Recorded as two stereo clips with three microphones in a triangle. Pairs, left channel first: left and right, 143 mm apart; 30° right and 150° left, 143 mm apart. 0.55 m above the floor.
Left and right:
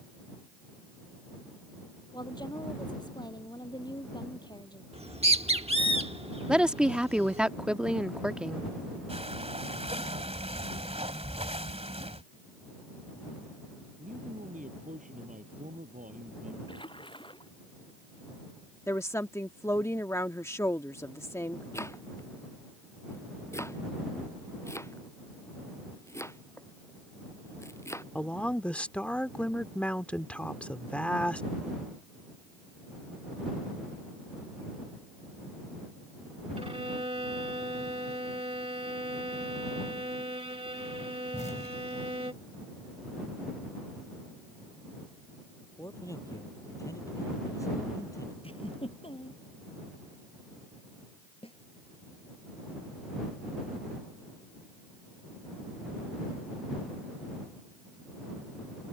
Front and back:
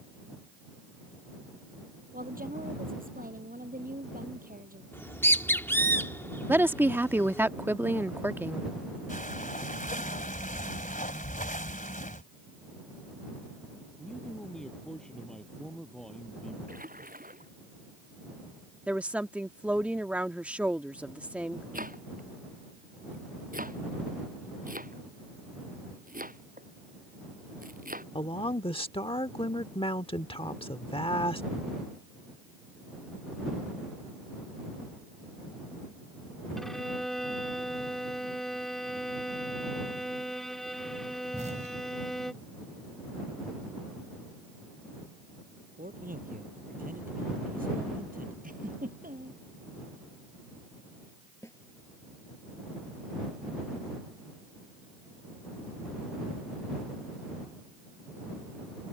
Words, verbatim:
While the general was explaining, one of the new gun carriages. Let us be happy without quibbling and quirking. Using only a portion of my former volume. There was something floating around her shoulders of the same. Along the star-glimmered mountain tops of vast. Fort Pinocchio,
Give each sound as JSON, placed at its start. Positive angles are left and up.
{"t": 2.1, "sound": "a woman speaking", "azimuth_deg": 150}
{"t": 4.9, "sound": "a bird", "azimuth_deg": -100}
{"t": 6.5, "sound": "a woman speaking", "azimuth_deg": -165}
{"t": 9.1, "sound": "breathing", "azimuth_deg": -45}
{"t": 14.0, "sound": "a man speaking", "azimuth_deg": -115}
{"t": 16.7, "sound": "a splash", "azimuth_deg": 145}
{"t": 18.9, "sound": "a woman speaking", "azimuth_deg": 90}
{"t": 21.7, "sound": "chopping", "azimuth_deg": 160}
{"t": 28.1, "sound": "a woman speaking", "azimuth_deg": 10}
{"t": 36.6, "sound": "a violin", "azimuth_deg": -115}
{"t": 41.3, "sound": "an explosion", "azimuth_deg": 120}
{"t": 45.8, "sound": "a man speaking", "azimuth_deg": 160}
{"t": 48.4, "sound": "a giggle", "azimuth_deg": 140}
{"t": 51.4, "sound": "a snare drum", "azimuth_deg": 40}